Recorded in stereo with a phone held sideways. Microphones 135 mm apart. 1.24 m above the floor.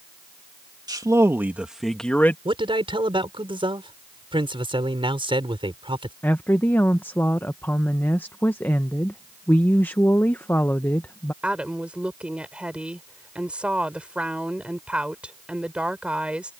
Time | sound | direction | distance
0.9 | a man speaking | 30° right (ahead or behind) | ?
2.5 | a man speaking | 40° right (ahead or behind) | ?
6.2 | a woman speaking | 15° left (ahead or behind) | ?
11.4 | a woman speaking | 10° right (ahead or behind) | ?